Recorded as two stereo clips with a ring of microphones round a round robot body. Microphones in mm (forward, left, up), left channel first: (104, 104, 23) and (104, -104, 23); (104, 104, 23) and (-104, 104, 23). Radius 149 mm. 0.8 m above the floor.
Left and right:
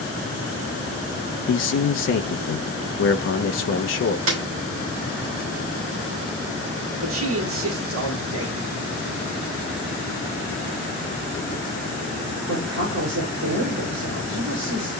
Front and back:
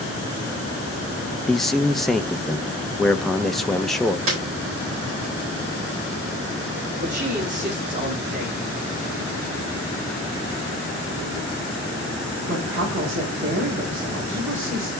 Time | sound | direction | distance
1.5 | a man speaking | 90° left | 0.9 m
4.3 | a snare drum | 135° right | 4.5 m
7.0 | a man speaking | 120° right | 2.5 m
12.5 | a woman speaking | 135° right | 3.5 m